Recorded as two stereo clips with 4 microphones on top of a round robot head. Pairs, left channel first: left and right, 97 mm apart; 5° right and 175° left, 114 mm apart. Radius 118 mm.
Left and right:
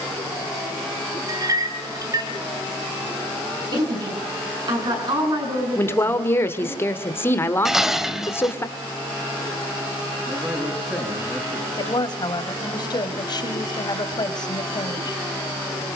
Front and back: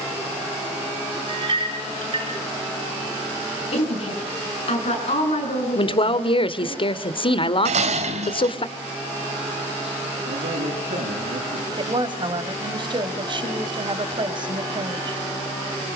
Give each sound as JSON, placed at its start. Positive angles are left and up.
{"t": 1.3, "sound": "a clink", "azimuth_deg": -140, "distance_m": 4.0}
{"t": 3.7, "sound": "a woman speaking", "azimuth_deg": -40, "distance_m": 8.5}
{"t": 5.8, "sound": "a man speaking", "azimuth_deg": 25, "distance_m": 2.0}
{"t": 7.7, "sound": "dishes clattering", "azimuth_deg": -175, "distance_m": 2.5}
{"t": 10.2, "sound": "a man speaking", "azimuth_deg": -165, "distance_m": 8.0}
{"t": 11.8, "sound": "a woman speaking", "azimuth_deg": 130, "distance_m": 3.0}